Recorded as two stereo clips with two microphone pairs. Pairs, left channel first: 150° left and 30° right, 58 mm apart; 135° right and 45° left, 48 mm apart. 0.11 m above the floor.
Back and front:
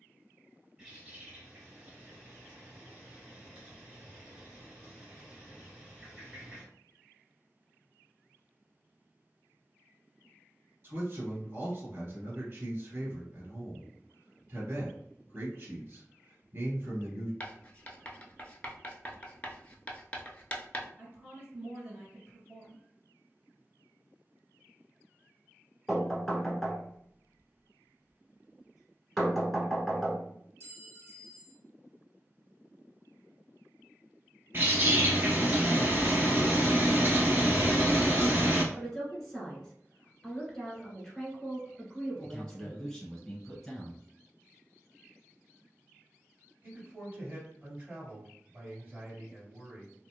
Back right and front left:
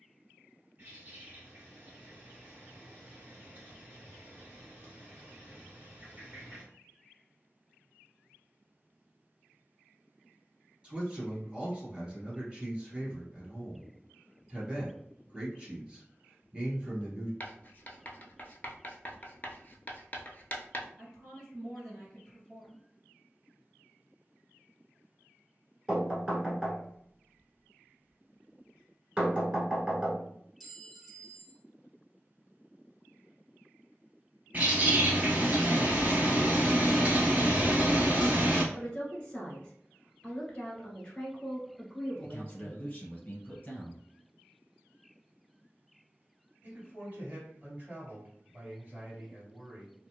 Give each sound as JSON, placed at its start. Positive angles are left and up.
{"t": 0.8, "sound": "a bird", "azimuth_deg": 30, "distance_m": 1.9}
{"t": 10.8, "sound": "a man speaking", "azimuth_deg": -20, "distance_m": 1.6}
{"t": 17.4, "sound": "writing", "azimuth_deg": -160, "distance_m": 0.5}
{"t": 21.0, "sound": "a woman speaking", "azimuth_deg": -50, "distance_m": 2.0}
{"t": 25.9, "sound": "knocking", "azimuth_deg": 70, "distance_m": 1.3}
{"t": 30.6, "sound": "a clink", "azimuth_deg": -45, "distance_m": 1.2}
{"t": 34.5, "sound": "a bird", "azimuth_deg": 0, "distance_m": 1.2}
{"t": 38.7, "sound": "a woman speaking", "azimuth_deg": -150, "distance_m": 1.2}
{"t": 42.2, "sound": "a man speaking", "azimuth_deg": -135, "distance_m": 1.3}
{"t": 46.6, "sound": "a man speaking", "azimuth_deg": 10, "distance_m": 1.8}